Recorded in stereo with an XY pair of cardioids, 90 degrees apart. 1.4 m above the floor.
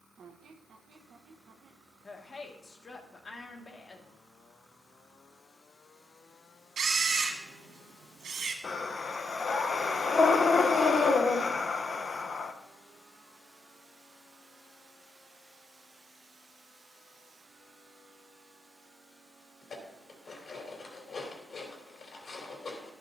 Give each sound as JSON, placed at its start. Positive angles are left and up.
{"t": 0.2, "sound": "a squeak", "azimuth_deg": -65, "distance_m": 0.9}
{"t": 2.0, "sound": "a woman speaking", "azimuth_deg": 40, "distance_m": 1.5}
{"t": 6.8, "sound": "a camera shutter", "azimuth_deg": -65, "distance_m": 1.9}
{"t": 8.6, "sound": "breathing", "azimuth_deg": 45, "distance_m": 0.9}
{"t": 19.6, "sound": "dishes clattering", "azimuth_deg": 50, "distance_m": 2.5}